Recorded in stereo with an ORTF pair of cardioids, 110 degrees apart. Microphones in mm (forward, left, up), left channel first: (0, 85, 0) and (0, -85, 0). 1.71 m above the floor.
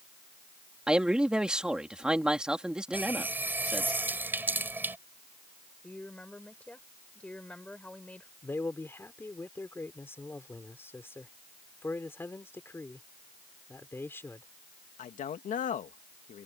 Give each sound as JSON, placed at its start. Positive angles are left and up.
{"t": 0.9, "sound": "a man speaking", "azimuth_deg": -5}
{"t": 2.9, "sound": "a running tap", "azimuth_deg": -10}
{"t": 5.8, "sound": "a woman speaking", "azimuth_deg": 10}
{"t": 8.4, "sound": "a man speaking", "azimuth_deg": 15}
{"t": 15.0, "sound": "a man speaking", "azimuth_deg": 50}